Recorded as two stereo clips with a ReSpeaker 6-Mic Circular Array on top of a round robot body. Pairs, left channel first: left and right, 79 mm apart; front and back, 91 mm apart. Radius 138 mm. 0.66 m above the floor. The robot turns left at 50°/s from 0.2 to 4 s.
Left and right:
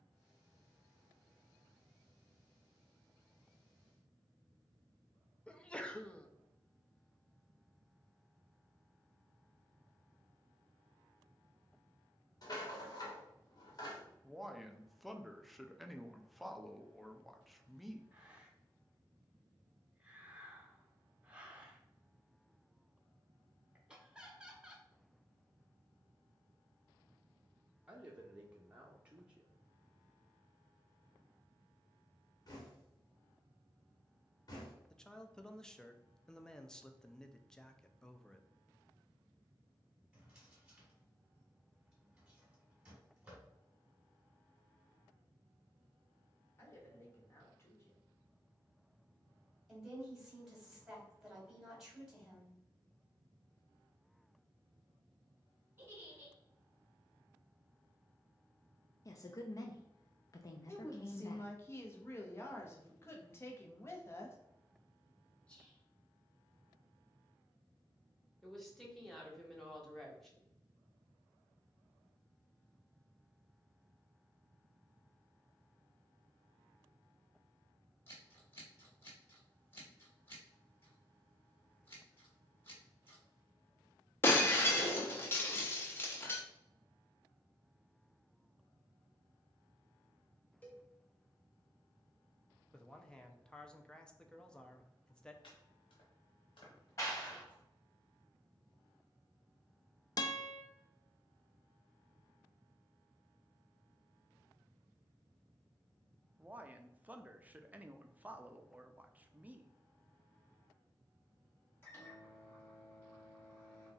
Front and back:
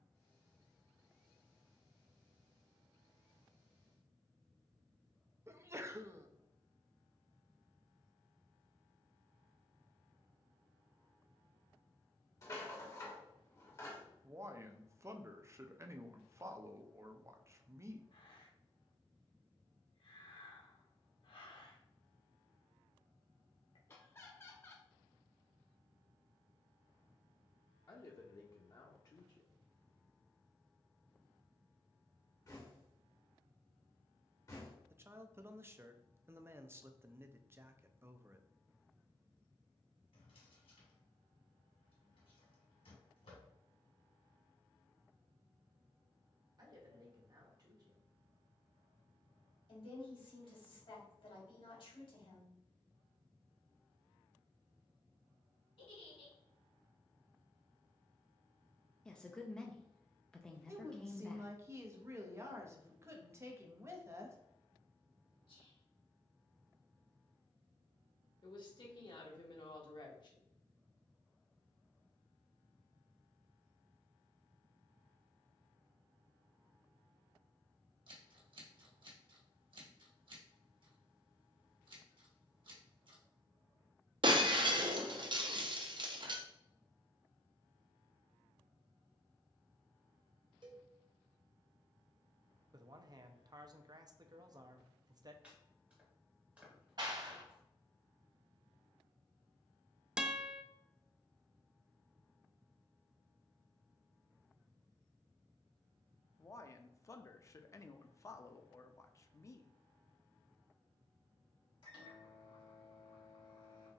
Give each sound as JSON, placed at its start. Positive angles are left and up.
{"t": 5.5, "sound": "a sneeze", "azimuth_deg": 155, "distance_m": 0.6}
{"t": 12.4, "sound": "a rattle", "azimuth_deg": 55, "distance_m": 1.4}
{"t": 14.2, "sound": "a man speaking", "azimuth_deg": 180, "distance_m": 0.6}
{"t": 18.1, "sound": "breathing", "azimuth_deg": -15, "distance_m": 0.9}
{"t": 23.9, "sound": "laughter", "azimuth_deg": -20, "distance_m": 0.8}
{"t": 27.9, "sound": "a man speaking", "azimuth_deg": -20, "distance_m": 0.8}
{"t": 32.5, "sound": "knocking", "azimuth_deg": 55, "distance_m": 1.4}
{"t": 34.9, "sound": "a man speaking", "azimuth_deg": 165, "distance_m": 0.6}
{"t": 40.1, "sound": "a drawer", "azimuth_deg": -10, "distance_m": 2.0}
{"t": 46.6, "sound": "a man speaking", "azimuth_deg": 145, "distance_m": 1.6}
{"t": 49.7, "sound": "a woman speaking", "azimuth_deg": -5, "distance_m": 2.0}
{"t": 55.8, "sound": "a giggle", "azimuth_deg": -25, "distance_m": 1.5}
{"t": 59.0, "sound": "a woman speaking", "azimuth_deg": 80, "distance_m": 0.6}
{"t": 60.7, "sound": "a woman speaking", "azimuth_deg": 135, "distance_m": 1.0}
{"t": 65.5, "sound": "whispering", "azimuth_deg": 15, "distance_m": 1.8}
{"t": 68.4, "sound": "a woman speaking", "azimuth_deg": 5, "distance_m": 1.4}
{"t": 78.1, "sound": "scissors", "azimuth_deg": 155, "distance_m": 1.3}
{"t": 84.2, "sound": "breaking glass", "azimuth_deg": 150, "distance_m": 0.7}
{"t": 90.6, "sound": "a cowbell", "azimuth_deg": 155, "distance_m": 0.9}
{"t": 92.7, "sound": "a man speaking", "azimuth_deg": 165, "distance_m": 0.6}
{"t": 95.4, "sound": "chopping", "azimuth_deg": 105, "distance_m": 1.2}
{"t": 97.0, "sound": "a clap", "azimuth_deg": 140, "distance_m": 1.0}
{"t": 100.2, "sound": "a guitar", "azimuth_deg": 105, "distance_m": 0.6}
{"t": 106.4, "sound": "a man speaking", "azimuth_deg": -30, "distance_m": 0.6}
{"t": 111.8, "sound": "a microwave", "azimuth_deg": 30, "distance_m": 2.0}